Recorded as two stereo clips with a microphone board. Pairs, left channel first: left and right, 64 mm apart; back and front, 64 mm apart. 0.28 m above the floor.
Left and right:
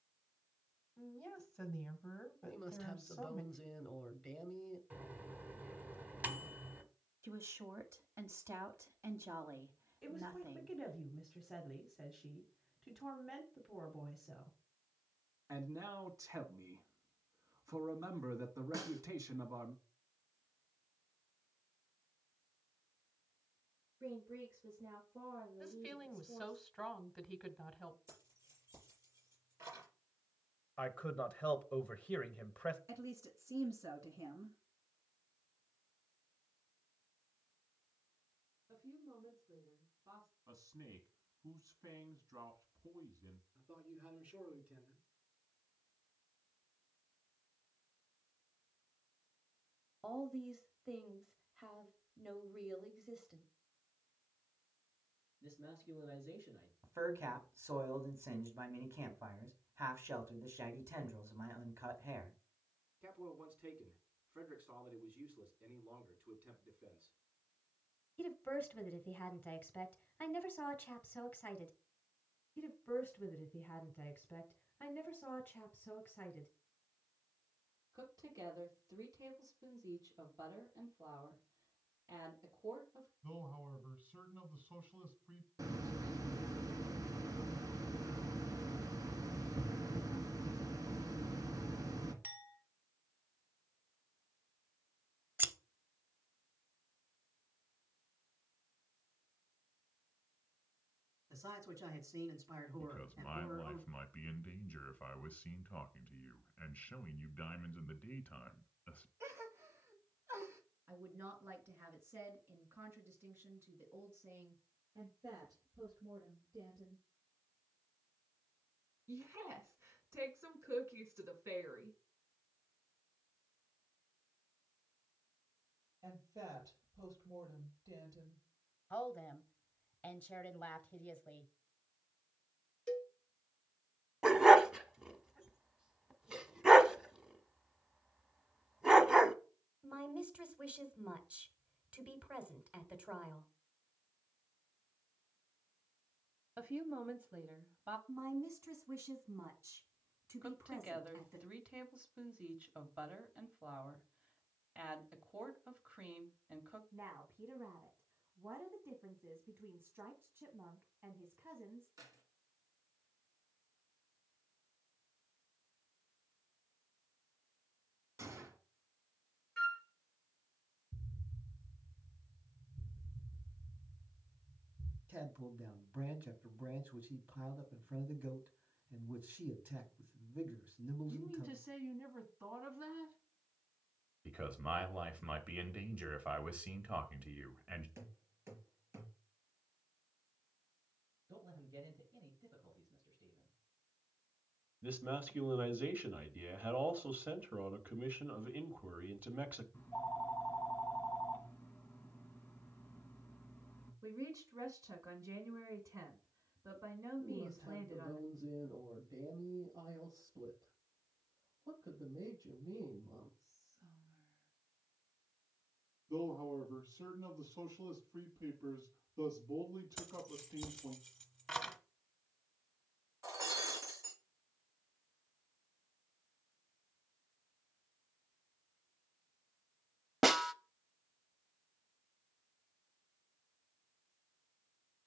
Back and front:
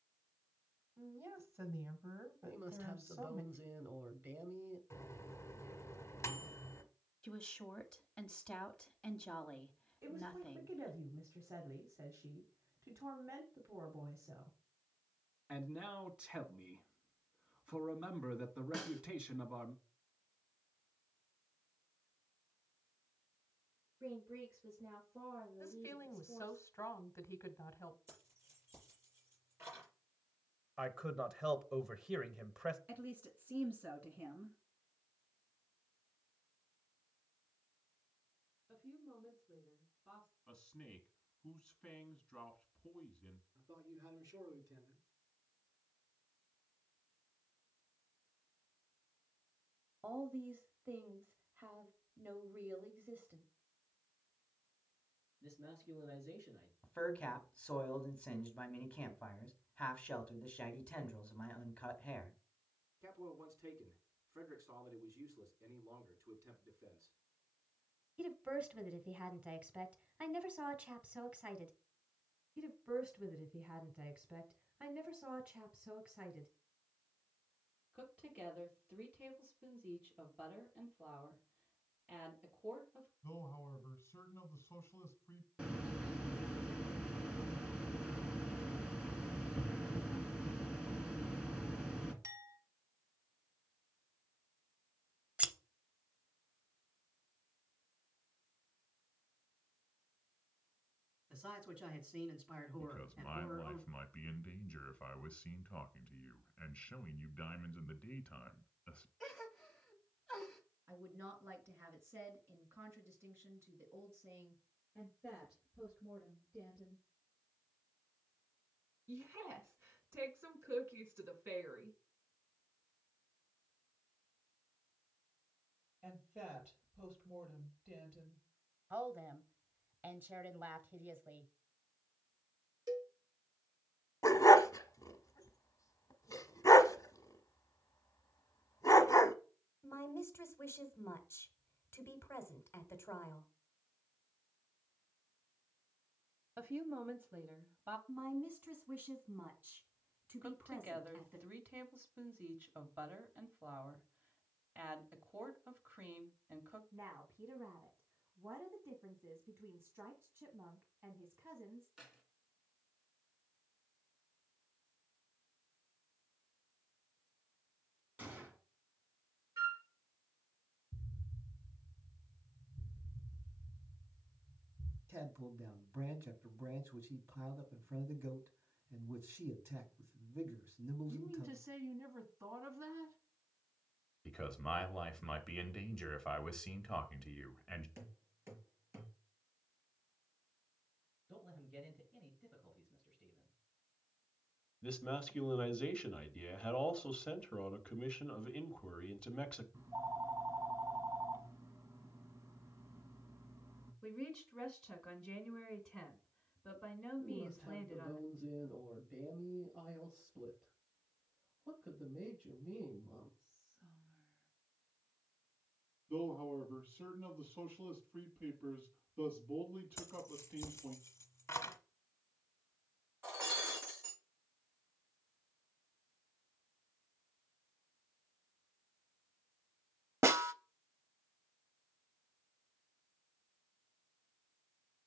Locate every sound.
1.0 s a woman speaking: 15° left, 2 m
2.4 s a woman speaking: 15° left, 1.1 m
4.9 s a microwave: 150° right, 1.2 m
7.2 s a woman speaking: 110° right, 1.4 m
10.0 s a woman speaking: 5° right, 2 m
15.5 s a man speaking: 75° right, 2.0 m
18.7 s a snare drum: 90° right, 3 m
24.0 s a woman speaking: 45° right, 5 m
25.6 s a woman speaking: 175° right, 1.4 m
28.1 s keys jangling: 50° right, 5.5 m
30.8 s a man speaking: 60° left, 0.9 m
32.9 s a woman speaking: 60° right, 3 m
38.7 s a woman speaking: 75° right, 3.5 m
40.5 s a man speaking: 100° right, 2.5 m
43.5 s a man speaking: 25° right, 3 m
50.0 s a woman speaking: 15° right, 1.0 m
55.4 s a man speaking: 45° right, 4 m
56.8 s a man speaking: 115° right, 1.7 m
63.0 s a man speaking: 30° right, 3 m
68.2 s a woman speaking: 45° left, 1.4 m
72.6 s a woman speaking: 45° left, 1.5 m
77.9 s a woman speaking: 65° right, 5 m
83.2 s a man speaking: 150° right, 1.8 m
85.6 s a hiss: 75° right, 2.0 m
92.2 s a clink: 30° right, 1.2 m
95.4 s scissors: 60° right, 0.6 m
101.3 s a man speaking: 75° right, 3 m
102.8 s a man speaking: 130° left, 1.0 m
109.2 s a gasp: 95° right, 1.8 m
110.9 s a woman speaking: 45° right, 3.5 m
115.0 s a woman speaking: 80° right, 4 m
119.1 s a woman speaking: 50° right, 3 m
126.0 s a woman speaking: 75° right, 6 m
128.9 s a woman speaking: 40° left, 1.2 m
132.9 s a cowbell: 10° left, 1.2 m
134.2 s a dog barking: 170° right, 0.9 m
139.8 s a woman speaking: 155° right, 1.4 m
146.6 s a woman speaking: 40° right, 1.4 m
148.1 s a woman speaking: 55° right, 2.5 m
150.4 s a woman speaking: 35° right, 1.8 m
156.9 s a woman speaking: 45° right, 1.8 m
162.0 s keys jangling: 80° right, 2.5 m
168.2 s a gunshot: 60° right, 2.5 m
169.6 s a flute: 10° left, 1.8 m
170.9 s an explosion: straight behind, 1.6 m
175.1 s a man speaking: 35° right, 2 m
181.1 s a woman speaking: 35° right, 1.9 m
184.2 s a man speaking: 120° right, 1.2 m
188.0 s knocking: 45° right, 5 m
191.3 s a man speaking: 75° right, 5.5 m
194.8 s a man speaking: 120° right, 1.2 m
199.7 s a phone ringing: 30° left, 1.9 m
204.0 s a woman speaking: 90° right, 2.5 m
207.2 s a woman speaking: 75° right, 5 m
213.4 s whispering: 85° right, 4 m
216.1 s a man speaking: 60° right, 5.5 m
220.0 s keys jangling: 170° left, 1.2 m
223.2 s breaking glass: 55° right, 5 m
230.2 s a snare drum: 5° right, 0.6 m